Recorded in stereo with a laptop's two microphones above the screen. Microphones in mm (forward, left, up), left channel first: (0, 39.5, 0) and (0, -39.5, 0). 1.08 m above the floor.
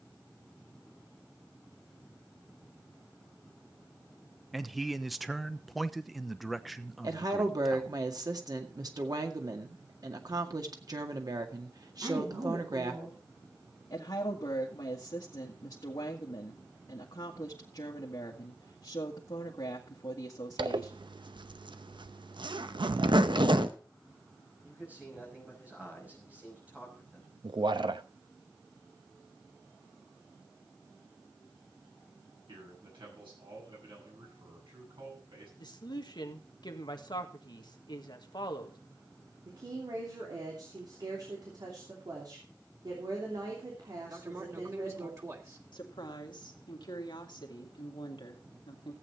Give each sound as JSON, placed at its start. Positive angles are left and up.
{"t": 4.5, "sound": "a man speaking", "side_deg": 0, "distance_m": 0.8}
{"t": 7.0, "sound": "a woman speaking", "side_deg": -55, "distance_m": 2.0}
{"t": 12.0, "sound": "a woman speaking", "side_deg": -70, "distance_m": 8.5}
{"t": 13.9, "sound": "a woman speaking", "side_deg": 60, "distance_m": 1.8}
{"t": 20.6, "sound": "a zipper", "side_deg": -80, "distance_m": 0.7}
{"t": 24.6, "sound": "a man speaking", "side_deg": -20, "distance_m": 5.5}
{"t": 27.4, "sound": "a man speaking", "side_deg": -75, "distance_m": 0.8}
{"t": 32.5, "sound": "a man speaking", "side_deg": -90, "distance_m": 8.0}
{"t": 35.6, "sound": "a man speaking", "side_deg": 65, "distance_m": 1.6}
{"t": 39.5, "sound": "a woman speaking", "side_deg": -60, "distance_m": 3.0}
{"t": 44.1, "sound": "a man speaking", "side_deg": -45, "distance_m": 2.5}
{"t": 45.7, "sound": "a woman speaking", "side_deg": 75, "distance_m": 2.5}